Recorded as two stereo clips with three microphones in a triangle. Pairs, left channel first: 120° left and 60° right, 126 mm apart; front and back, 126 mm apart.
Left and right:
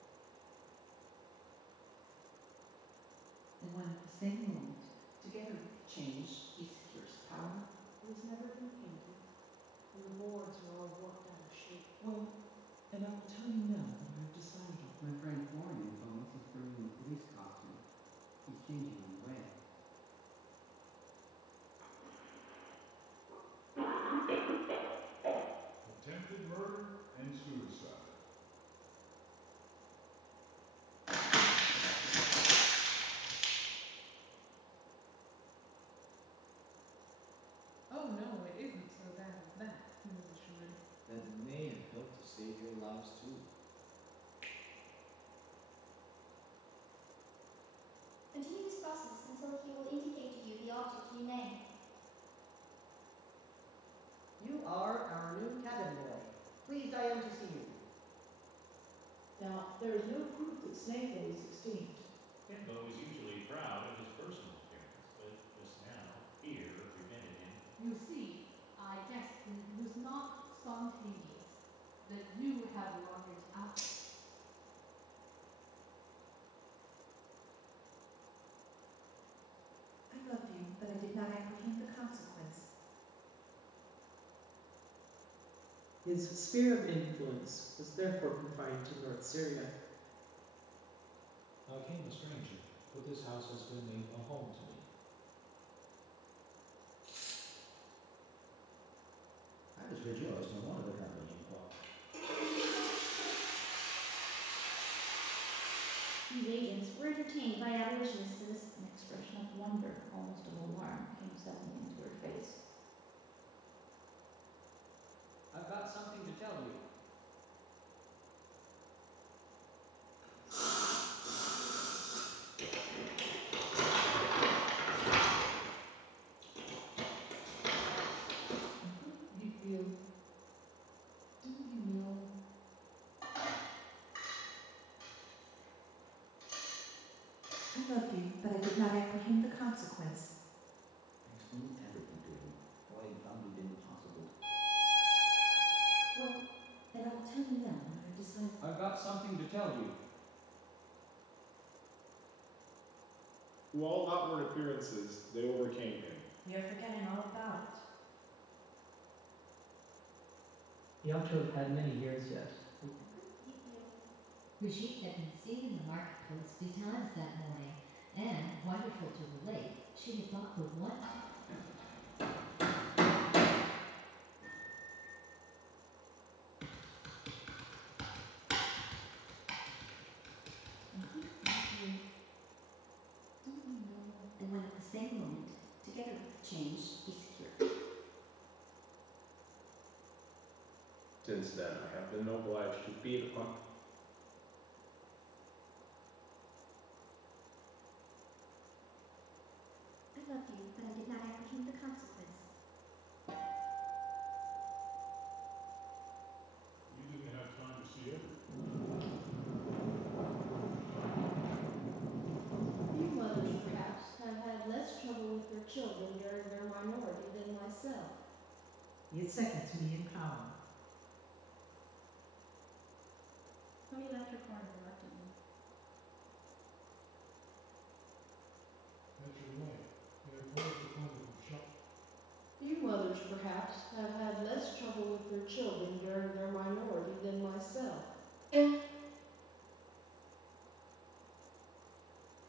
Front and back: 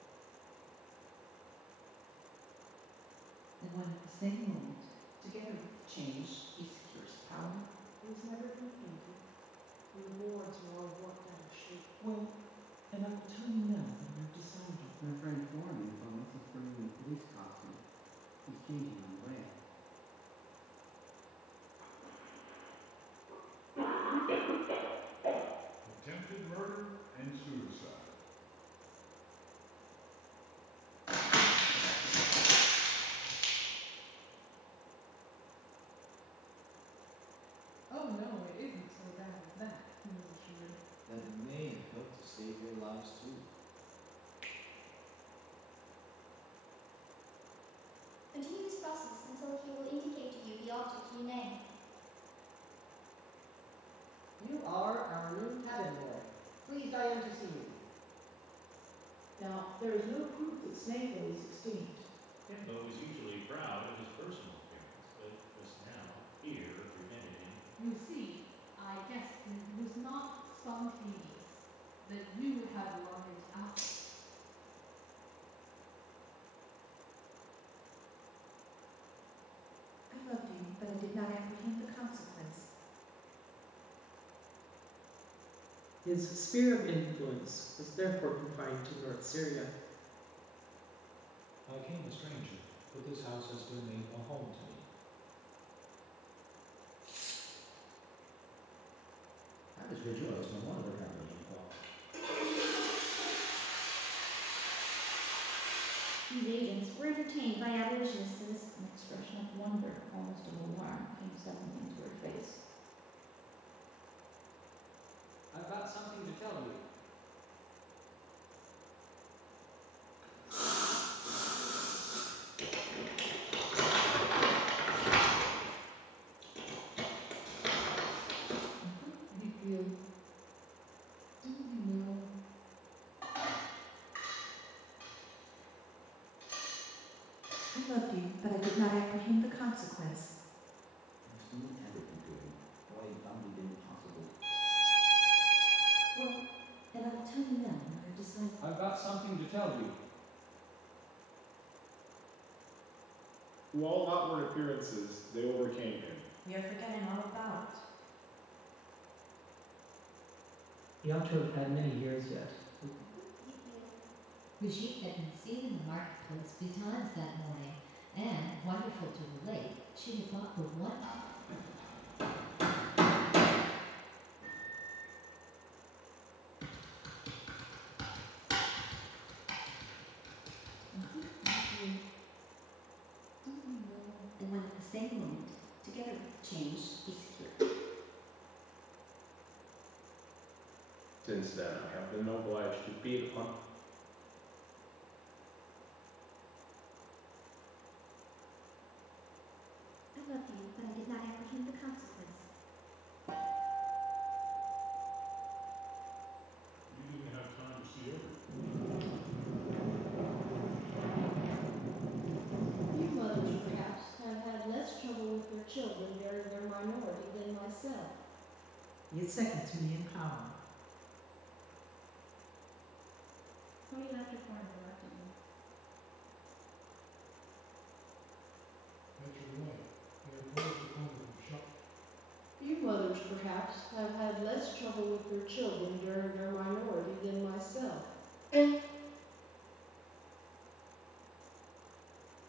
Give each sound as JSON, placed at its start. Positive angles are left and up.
{"t": 3.6, "sound": "a woman speaking", "azimuth_deg": -130, "distance_m": 2.0}
{"t": 8.0, "sound": "a woman speaking", "azimuth_deg": 160, "distance_m": 1.8}
{"t": 12.0, "sound": "a woman speaking", "azimuth_deg": 130, "distance_m": 1.2}
{"t": 15.0, "sound": "a man speaking", "azimuth_deg": 140, "distance_m": 1.2}
{"t": 21.8, "sound": "a cough", "azimuth_deg": -140, "distance_m": 1.9}
{"t": 25.9, "sound": "a man speaking", "azimuth_deg": -65, "distance_m": 1.3}
{"t": 31.1, "sound": "crumpling", "azimuth_deg": 25, "distance_m": 1.5}
{"t": 37.9, "sound": "a woman speaking", "azimuth_deg": 30, "distance_m": 1.2}
{"t": 41.1, "sound": "a man speaking", "azimuth_deg": -160, "distance_m": 1.5}
{"t": 44.4, "sound": "a finger snap", "azimuth_deg": -115, "distance_m": 0.9}
{"t": 48.3, "sound": "a woman speaking", "azimuth_deg": 90, "distance_m": 1.8}
{"t": 54.4, "sound": "a man speaking", "azimuth_deg": -145, "distance_m": 1.7}
{"t": 59.4, "sound": "a woman speaking", "azimuth_deg": 110, "distance_m": 1.5}
{"t": 62.5, "sound": "a man speaking", "azimuth_deg": 155, "distance_m": 1.8}
{"t": 67.8, "sound": "a woman speaking", "azimuth_deg": -110, "distance_m": 1.5}
{"t": 73.8, "sound": "keys jangling", "azimuth_deg": 115, "distance_m": 0.9}
{"t": 80.1, "sound": "a woman speaking", "azimuth_deg": 75, "distance_m": 1.3}
{"t": 86.0, "sound": "a woman speaking", "azimuth_deg": -70, "distance_m": 1.1}
{"t": 91.7, "sound": "a man speaking", "azimuth_deg": 105, "distance_m": 1.4}
{"t": 97.0, "sound": "a dropped coin", "azimuth_deg": 165, "distance_m": 2.0}
{"t": 99.8, "sound": "a man speaking", "azimuth_deg": -40, "distance_m": 1.7}
{"t": 101.7, "sound": "a toilet flushing", "azimuth_deg": 125, "distance_m": 1.5}
{"t": 106.3, "sound": "a woman speaking", "azimuth_deg": 125, "distance_m": 1.3}
{"t": 108.8, "sound": "a woman speaking", "azimuth_deg": -140, "distance_m": 1.9}
{"t": 115.5, "sound": "a man speaking", "azimuth_deg": -20, "distance_m": 1.1}
{"t": 120.2, "sound": "a splash", "azimuth_deg": 110, "distance_m": 1.4}
{"t": 122.6, "sound": "crumpling", "azimuth_deg": 95, "distance_m": 1.2}
{"t": 128.8, "sound": "a woman speaking", "azimuth_deg": 130, "distance_m": 1.5}
{"t": 133.2, "sound": "dishes clattering", "azimuth_deg": 70, "distance_m": 1.2}
{"t": 137.7, "sound": "a woman speaking", "azimuth_deg": 70, "distance_m": 1.2}
{"t": 141.2, "sound": "a man speaking", "azimuth_deg": -135, "distance_m": 1.6}
{"t": 144.4, "sound": "a violin", "azimuth_deg": 160, "distance_m": 0.6}
{"t": 146.2, "sound": "a woman speaking", "azimuth_deg": 65, "distance_m": 1.9}
{"t": 148.6, "sound": "a man speaking", "azimuth_deg": -170, "distance_m": 1.8}
{"t": 153.7, "sound": "a man speaking", "azimuth_deg": 125, "distance_m": 1.2}
{"t": 156.4, "sound": "a woman speaking", "azimuth_deg": 85, "distance_m": 1.9}
{"t": 161.0, "sound": "a man speaking", "azimuth_deg": 175, "distance_m": 1.9}
{"t": 163.0, "sound": "a woman speaking", "azimuth_deg": -135, "distance_m": 1.7}
{"t": 164.6, "sound": "a woman speaking", "azimuth_deg": -40, "distance_m": 1.8}
{"t": 171.0, "sound": "hammering", "azimuth_deg": 155, "distance_m": 1.0}
{"t": 174.4, "sound": "a microwave", "azimuth_deg": -175, "distance_m": 1.3}
{"t": 176.6, "sound": "typing on a keyboard", "azimuth_deg": 20, "distance_m": 1.3}
{"t": 180.9, "sound": "a woman speaking", "azimuth_deg": 40, "distance_m": 1.8}
{"t": 184.4, "sound": "a woman speaking", "azimuth_deg": 75, "distance_m": 1.8}
{"t": 187.6, "sound": "a whoosh", "azimuth_deg": 165, "distance_m": 0.8}
{"t": 191.2, "sound": "a man speaking", "azimuth_deg": -125, "distance_m": 1.2}
{"t": 200.2, "sound": "a woman speaking", "azimuth_deg": -135, "distance_m": 1.1}
{"t": 203.3, "sound": "a guitar", "azimuth_deg": -115, "distance_m": 0.8}
{"t": 206.9, "sound": "a man speaking", "azimuth_deg": 120, "distance_m": 1.9}
{"t": 208.5, "sound": "snoring", "azimuth_deg": 170, "distance_m": 0.7}
{"t": 212.9, "sound": "a woman speaking", "azimuth_deg": 180, "distance_m": 1.5}
{"t": 219.1, "sound": "a man speaking", "azimuth_deg": 85, "distance_m": 1.2}
{"t": 223.9, "sound": "a woman speaking", "azimuth_deg": 30, "distance_m": 1.5}
{"t": 229.2, "sound": "a man speaking", "azimuth_deg": -55, "distance_m": 1.9}
{"t": 230.6, "sound": "a snare drum", "azimuth_deg": -85, "distance_m": 0.8}
{"t": 232.6, "sound": "a woman speaking", "azimuth_deg": 160, "distance_m": 1.6}
{"t": 238.5, "sound": "a violin", "azimuth_deg": -65, "distance_m": 0.6}